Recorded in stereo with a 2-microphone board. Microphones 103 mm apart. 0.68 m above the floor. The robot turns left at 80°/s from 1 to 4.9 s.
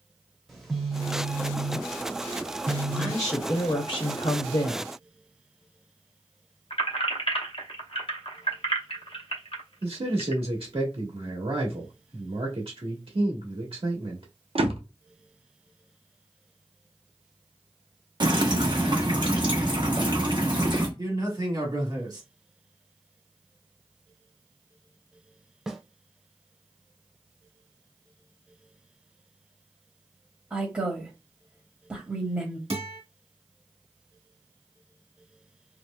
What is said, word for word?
Why should interruption come then? The citizens expected my arrival, and Market Street teemed with excitement. You're nothing, our brothers. I go, but remember.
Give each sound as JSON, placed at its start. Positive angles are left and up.
{"t": 0.5, "sound": "a phone buzzing", "side_deg": 0, "distance_m": 0.7}
{"t": 2.9, "sound": "a woman speaking", "azimuth_deg": -160, "distance_m": 0.7}
{"t": 6.7, "sound": "keys jangling", "side_deg": 60, "distance_m": 0.7}
{"t": 9.8, "sound": "a man speaking", "side_deg": -60, "distance_m": 1.1}
{"t": 14.6, "sound": "a door slam", "side_deg": -65, "distance_m": 0.6}
{"t": 18.2, "sound": "dripping", "side_deg": -45, "distance_m": 1.0}
{"t": 21.0, "sound": "a man speaking", "side_deg": -40, "distance_m": 1.7}
{"t": 25.7, "sound": "a snare drum", "side_deg": -5, "distance_m": 0.7}
{"t": 30.5, "sound": "a woman speaking", "side_deg": -15, "distance_m": 1.1}
{"t": 32.7, "sound": "a guitar", "side_deg": -70, "distance_m": 1.2}